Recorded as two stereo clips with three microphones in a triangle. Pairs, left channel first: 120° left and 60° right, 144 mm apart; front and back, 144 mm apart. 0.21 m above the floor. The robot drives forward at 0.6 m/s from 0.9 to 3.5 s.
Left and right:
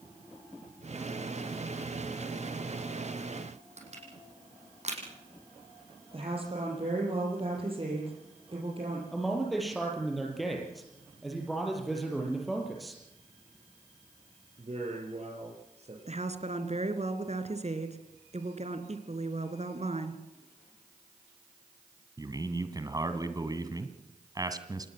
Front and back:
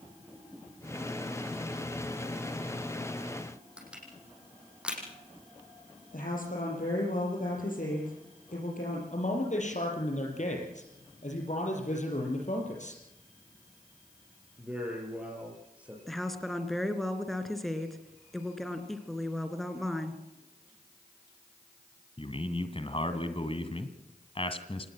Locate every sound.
3.8 s crushing: 95° right, 7 m
6.1 s a woman speaking: 10° right, 6.5 m
9.1 s a man speaking: 30° left, 6.5 m
14.6 s a man speaking: 100° right, 5 m
16.1 s a woman speaking: 90° right, 2.5 m
22.2 s a man speaking: 15° right, 1.9 m